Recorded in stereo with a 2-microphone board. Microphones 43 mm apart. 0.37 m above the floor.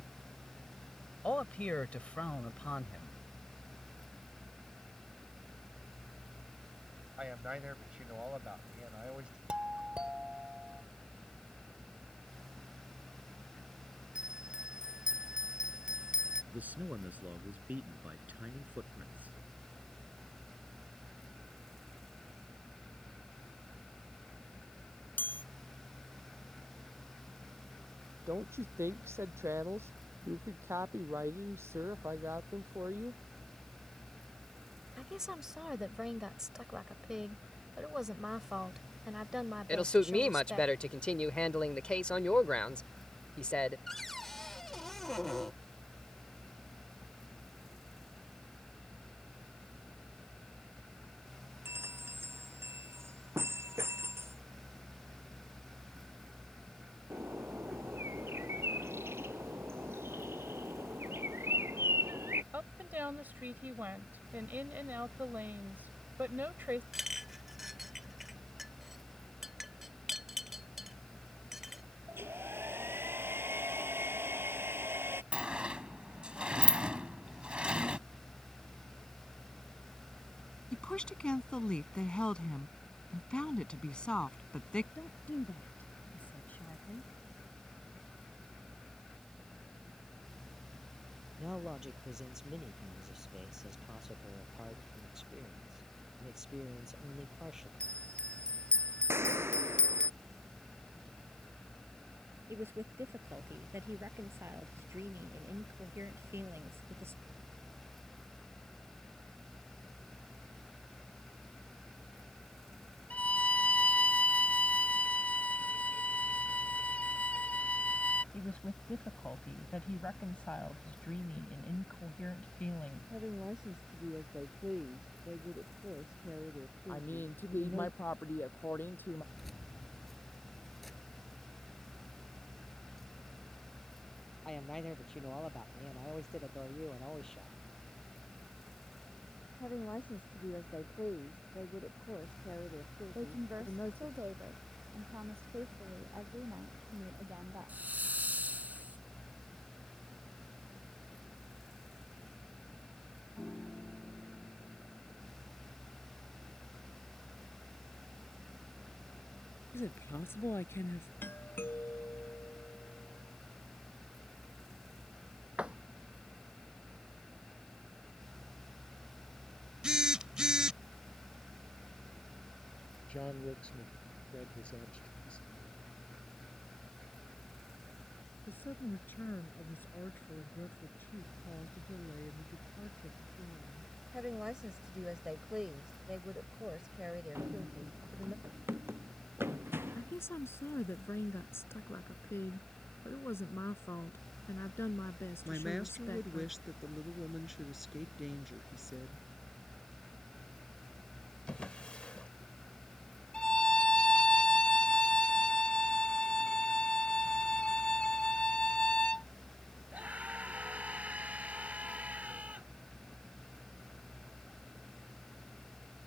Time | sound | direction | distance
1.2 | a man speaking | 30° left (ahead or behind) | ?
7.2 | a man speaking | 25° right (ahead or behind) | ?
9.5 | a doorbell | 25° right (ahead or behind) | ?
14.2 | a bell | 25° right (ahead or behind) | ?
16.5 | a man speaking | 40° right (ahead or behind) | ?
25.2 | a chime | 50° left (ahead or behind) | ?
28.3 | a woman speaking | 85° right | ?
35.0 | a woman speaking | 15° right (ahead or behind) | ?
39.7 | a man speaking | 25° left (ahead or behind) | ?
43.9 | a cupboard door | 5° left (ahead or behind) | ?
51.6 | a bell | 90° right | ?
57.1 | a bird | 80° right | ?
62.5 | a woman speaking | 50° right (ahead or behind) | ?
66.9 | a clink | 10° right (ahead or behind) | ?
72.1 | a hair dryer | 65° right (ahead or behind) | ?
75.3 | a sliding door | 25° right (ahead or behind) | ?
80.7 | a woman speaking | 20° left (ahead or behind) | ?
85.0 | a woman speaking | 40° left (ahead or behind) | ?
91.4 | a man speaking | 15° right (ahead or behind) | ?
97.8 | a bell | 25° left (ahead or behind) | ?
99.1 | an explosion | 75° right (ahead or behind) | ?
102.5 | a woman speaking | 80° right | ?
113.1 | a violin | 35° left (ahead or behind) | ?
118.3 | a woman speaking | 35° left (ahead or behind) | ?
123.1 | a woman speaking | 15° right (ahead or behind) | ?
126.9 | a woman speaking | 50° left (ahead or behind) | ?
129.3 | keys jangling | 5° left (ahead or behind) | ?
134.4 | a man speaking | 10° left (ahead or behind) | ?
139.6 | a woman speaking | 40° left (ahead or behind) | ?
143.2 | a woman speaking | 60° right (ahead or behind) | ?
147.7 | a hiss | 45° right (ahead or behind) | ?
153.4 | a piano | 10° left (ahead or behind) | ?
159.7 | a woman speaking | 75° left (ahead or behind) | ?
161.2 | a doorbell | 55° left (ahead or behind) | ?
165.6 | a door slam | 25° right (ahead or behind) | ?
169.8 | a phone buzzing | 20° right (ahead or behind) | ?
173.1 | a man speaking | 25° left (ahead or behind) | ?
178.5 | a woman speaking | 50° left (ahead or behind) | ?
184.1 | a woman speaking | 20° right (ahead or behind) | ?
187.3 | running footsteps | 80° right | ?
189.9 | a woman speaking | 75° left (ahead or behind) | ?
195.4 | a woman speaking | 5° right (ahead or behind) | ?
201.5 | a drawer | 25° left (ahead or behind) | ?
203.3 | a violin | 20° left (ahead or behind) | ?
209.9 | a scream | 35° right (ahead or behind) | ?